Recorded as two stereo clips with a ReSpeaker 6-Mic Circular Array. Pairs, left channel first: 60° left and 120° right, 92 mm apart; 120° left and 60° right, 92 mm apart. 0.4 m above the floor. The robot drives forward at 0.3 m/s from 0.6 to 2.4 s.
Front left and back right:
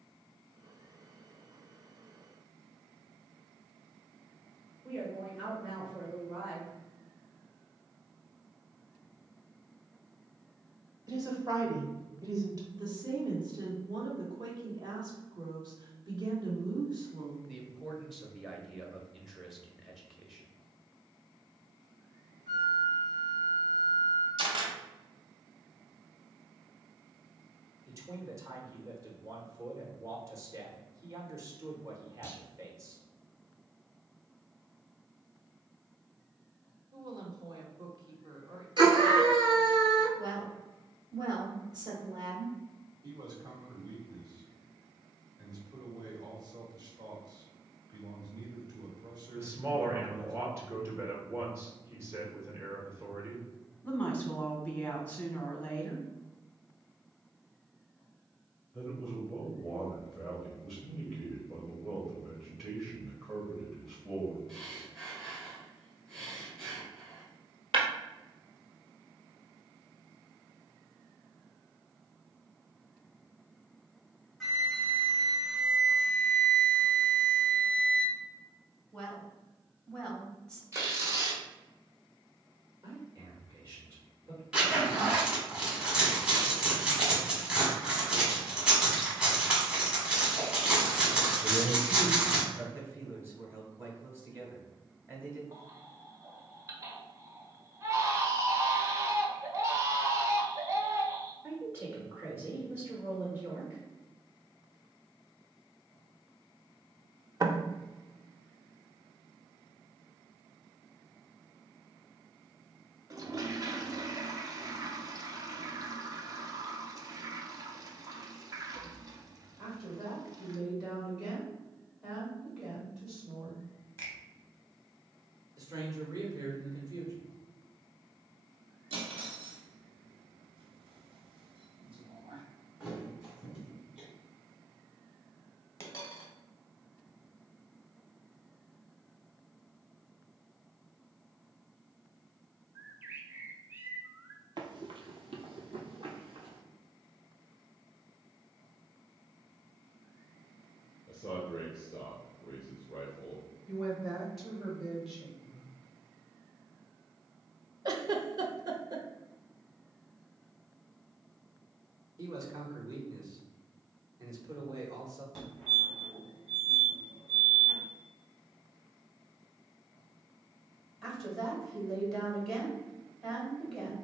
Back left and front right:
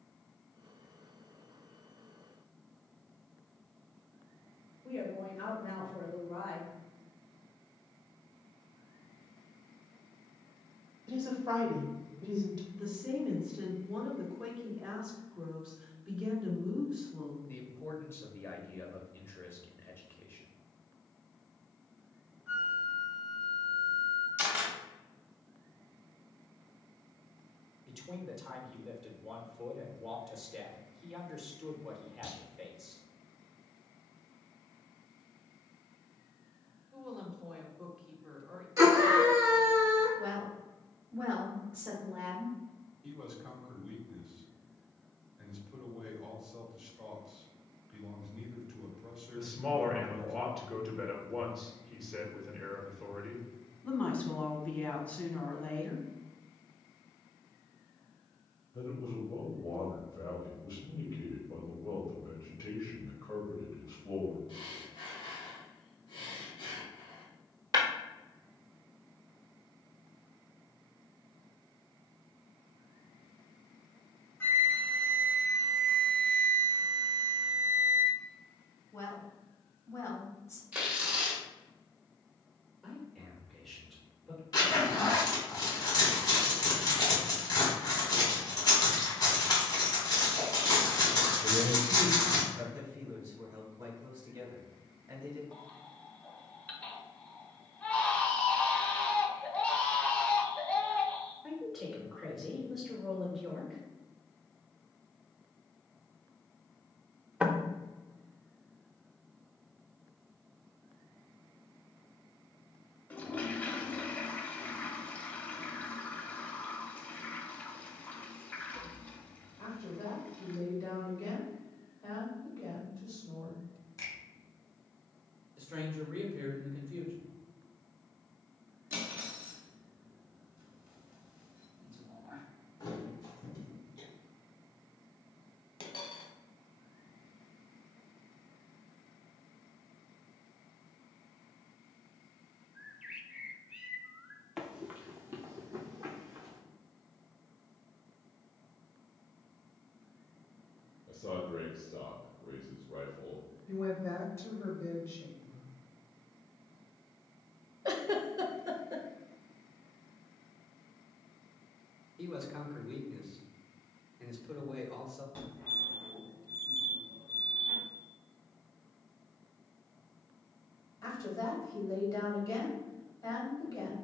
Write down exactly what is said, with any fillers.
We are going out now for a little ride. It is a Friday. It isn't. The same instant, one of the quaking asp groves began to move slowly. The importance of the idea of interest in education. Between the time he lifted one foot and walked a step, he understood what he had to face. Who will employ a bookkeeper or... Well, well, said the lad. He who has conquered weakness and has put away all selfish thoughts belongs neither to oppressor... The smaller animal ought to go to bed at once, he said with an air of authority. The mice will all be out sooner or later. That it was a well-watered valley was indicated by the wealth of vegetation that carpeted its floor. Well, well... I am patient, but... The felix were held quite close together, and they did... Are you taken crazy, Mister Roland York? After that, he lay down again and began to snore. The stranger reappeared in the confusion. Some more. I saw Drake stop, raise his rifle. He went back to her bedchamber. He who has conquered weakness and has put away all self... After that, he lay down again and began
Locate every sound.
4.8 s a woman speaking: 165° left, 1.3 m
11.1 s a woman speaking: 85° right, 1.2 m
12.7 s a woman speaking: 130° right, 1.6 m
17.5 s a man speaking: 150° left, 0.9 m
22.5 s a flute: 130° right, 1.5 m
24.4 s a camera shutter: 130° right, 1.2 m
27.9 s a man speaking: 140° right, 1.1 m
32.2 s a clunk: 120° left, 0.6 m
36.9 s a woman speaking: 135° right, 1.1 m
38.8 s a scream: 105° right, 1.9 m
40.2 s a woman speaking: 120° right, 1.8 m
43.0 s a man speaking: 140° right, 1.4 m
49.3 s a man speaking: 145° right, 1.2 m
53.8 s a woman speaking: 90° left, 0.9 m
58.7 s a man speaking: 150° left, 1.6 m
64.5 s breathing: 145° left, 1.6 m
67.7 s breaking glass: 105° right, 1.2 m
74.4 s a flute: 150° left, 1.3 m
78.9 s a woman speaking: 140° left, 1.2 m
80.7 s tearing paper: 110° right, 1.5 m
82.8 s a man speaking: 150° right, 1.3 m
84.5 s a zipper: 160° left, 1.4 m
91.4 s a man speaking: 65° right, 1.5 m
92.7 s a man speaking: 70° right, 1.3 m
95.5 s a baby crying: 170° right, 0.8 m
101.4 s a woman speaking: 145° right, 1.2 m
107.4 s knocking: 130° right, 0.6 m
113.1 s a toilet flushing: 170° right, 0.6 m
119.6 s a woman speaking: 160° left, 1.9 m
124.0 s a finger snap: 110° left, 1.2 m
125.6 s a man speaking: 115° right, 1.3 m
128.9 s cutlery clinking: 125° right, 1.4 m
132.8 s a thud: 160° left, 1.4 m
135.8 s a dropped coin: 120° left, 0.9 m
142.8 s a bird: 120° right, 0.5 m
144.6 s running footsteps: 145° right, 0.6 m; by 146.6 s 105° right, 1.4 m
151.1 s a man speaking: 105° left, 1.2 m
153.7 s a woman speaking: 155° left, 1.5 m
157.8 s a giggle: 90° right, 0.6 m
162.2 s a man speaking: 140° right, 1.1 m
165.3 s a fire alarm: 145° left, 1.9 m
171.0 s a woman speaking: 145° left, 1.9 m